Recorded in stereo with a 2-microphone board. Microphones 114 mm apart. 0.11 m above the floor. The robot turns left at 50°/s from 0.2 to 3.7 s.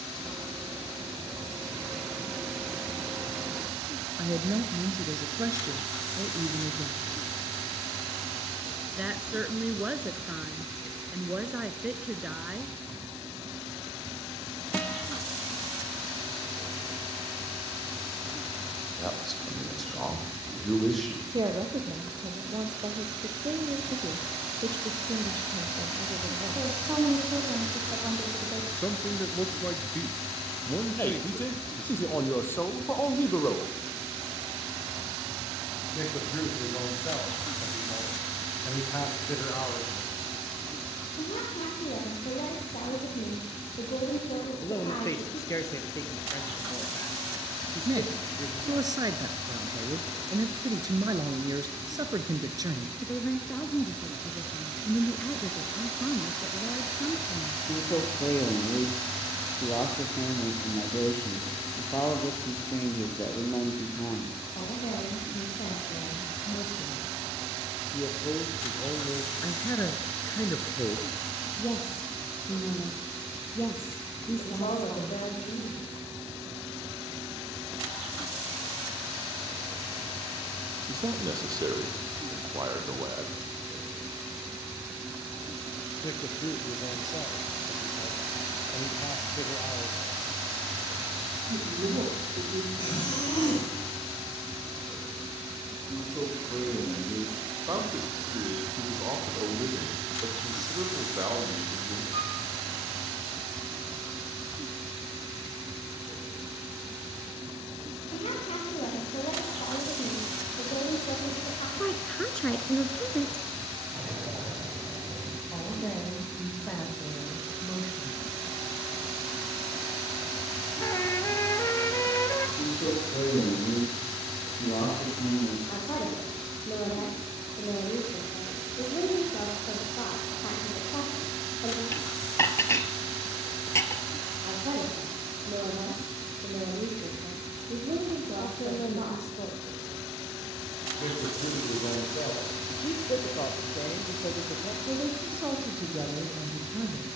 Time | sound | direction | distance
4.2 | a woman speaking | 30° right (ahead or behind) | 1.7 m
8.9 | a woman speaking | 10° right (ahead or behind) | 1.1 m
14.7 | a guitar | 15° left (ahead or behind) | 2.5 m
19.0 | a man speaking | centre (ahead or behind) | 5 m
21.3 | a woman speaking | 40° right (ahead or behind) | 3 m
26.6 | a woman speaking | 15° right (ahead or behind) | 4.5 m
28.8 | a man speaking | 15° left (ahead or behind) | 1.4 m
31.0 | a man speaking | 20° left (ahead or behind) | 3 m
35.9 | a man speaking | 20° left (ahead or behind) | 7 m
41.2 | a woman speaking | 70° left (ahead or behind) | 5 m
44.5 | a man speaking | 30° left (ahead or behind) | 2.5 m
47.9 | a man speaking | 35° right (ahead or behind) | 1.6 m
53.0 | a woman speaking | 15° left (ahead or behind) | 1.1 m
57.7 | a man speaking | 20° left (ahead or behind) | 3 m
64.5 | a woman speaking | 75° left (ahead or behind) | 5 m
67.9 | a man speaking | 20° left (ahead or behind) | 2.5 m
69.4 | a man speaking | 25° left (ahead or behind) | 1.3 m
71.6 | a woman speaking | 20° left (ahead or behind) | 3.5 m
74.4 | a woman speaking | 80° left | 6.5 m
80.9 | a man speaking | 35° right (ahead or behind) | 3 m
86.0 | a man speaking | 30° left (ahead or behind) | 1.9 m
91.5 | a woman speaking | 80° right | 7 m
92.8 | a zipper | 40° left (ahead or behind) | 9 m
95.9 | a man speaking | 5° left (ahead or behind) | 6 m
97.7 | a man speaking | 35° right (ahead or behind) | 6 m
102.1 | a violin | 50° right (ahead or behind) | 4.5 m
108.1 | a woman speaking | 60° left (ahead or behind) | 8 m
111.8 | a woman speaking | 10° left (ahead or behind) | 1.3 m
114.0 | breathing | 15° right (ahead or behind) | 6 m
115.5 | a woman speaking | 15° left (ahead or behind) | 6 m
120.8 | a trumpet | 30° left (ahead or behind) | 1.2 m
122.6 | a man speaking | 65° left (ahead or behind) | 10 m
125.7 | a woman speaking | 35° left (ahead or behind) | 6.5 m
131.9 | dishes clattering | 25° left (ahead or behind) | 1.6 m
134.4 | a woman speaking | 55° right (ahead or behind) | 6 m
138.4 | a woman speaking | 70° left (ahead or behind) | 5.5 m
141.0 | a man speaking | 80° left | 9.5 m
142.7 | a man speaking | 50° left (ahead or behind) | 4 m
144.8 | a woman speaking | 15° right (ahead or behind) | 4 m